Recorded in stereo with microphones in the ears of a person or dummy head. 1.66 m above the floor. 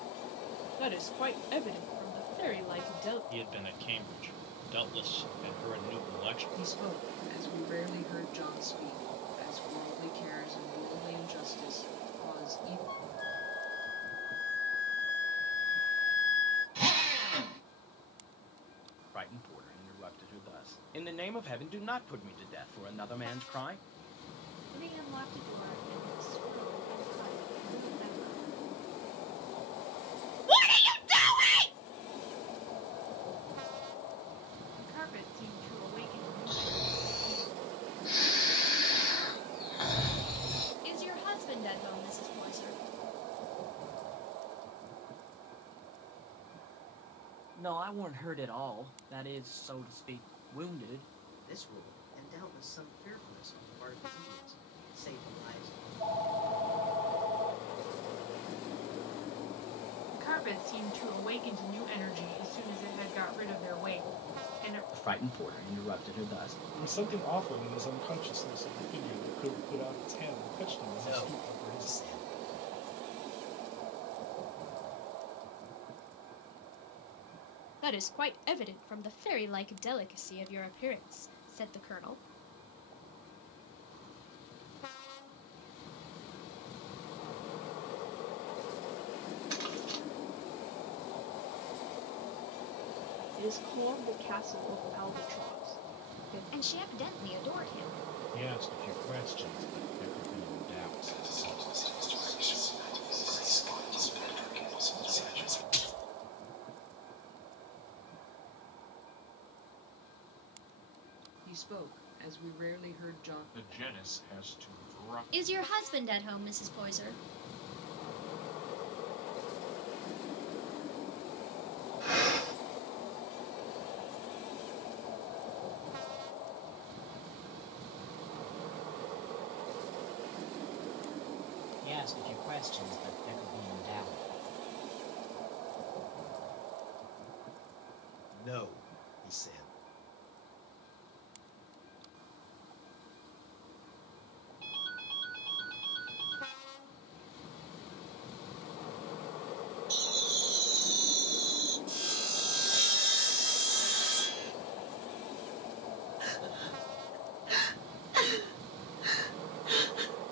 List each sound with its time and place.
0.8 s a woman speaking: 45° left (ahead or behind), 0.7 m
3.3 s a man speaking: 40° right (ahead or behind), 0.5 m
6.5 s a woman speaking: 55° right (ahead or behind), 1.3 m
12.9 s a flute: 15° left (ahead or behind), 0.6 m
16.8 s a drill: 20° right (ahead or behind), 0.6 m
19.1 s a man speaking: 5° left (ahead or behind), 0.6 m
24.7 s a woman speaking: 55° right (ahead or behind), 0.7 m
30.5 s a shout: 5° left (ahead or behind), 0.7 m
34.8 s a woman speaking: 40° right (ahead or behind), 0.7 m
36.5 s snoring: 25° left (ahead or behind), 0.6 m
40.8 s a woman speaking: 40° left (ahead or behind), 0.7 m
47.5 s a man speaking: 10° right (ahead or behind), 0.5 m
51.4 s a man speaking: 60° left (ahead or behind), 1.2 m
55.8 s a phone ringing: 15° right (ahead or behind), 0.8 m
60.1 s a woman speaking: 70° left (ahead or behind), 1.2 m
64.9 s a man speaking: 20° left (ahead or behind), 0.5 m
66.7 s a man speaking: 10° left (ahead or behind), 1.2 m
70.9 s a man speaking: 70° left (ahead or behind), 1.2 m
77.8 s a woman speaking: 75° left (ahead or behind), 0.5 m
89.5 s crumpling: 20° right (ahead or behind), 1.2 m
93.4 s a woman speaking: 50° right (ahead or behind), 0.7 m
96.5 s a woman speaking: 65° left (ahead or behind), 0.6 m
98.3 s a man speaking: 10° left (ahead or behind), 0.5 m
101.0 s whispering: 20° left (ahead or behind), 1.2 m
105.7 s a splash: 15° left (ahead or behind), 1.0 m
111.5 s a woman speaking: 50° right (ahead or behind), 0.8 m
113.5 s a man speaking: 5° left (ahead or behind), 1.4 m
115.3 s a woman speaking: 55° right (ahead or behind), 0.5 m
122.0 s breathing: 5° right (ahead or behind), 1.7 m
131.8 s a man speaking: 15° right (ahead or behind), 1.4 m
138.3 s a man speaking: 50° left (ahead or behind), 0.8 m
144.6 s a ringtone: 10° right (ahead or behind), 0.6 m
149.9 s laughter: 55° right (ahead or behind), 1.0 m
151.9 s sawing: 25° right (ahead or behind), 1.1 m
156.2 s crying: 25° right (ahead or behind), 0.8 m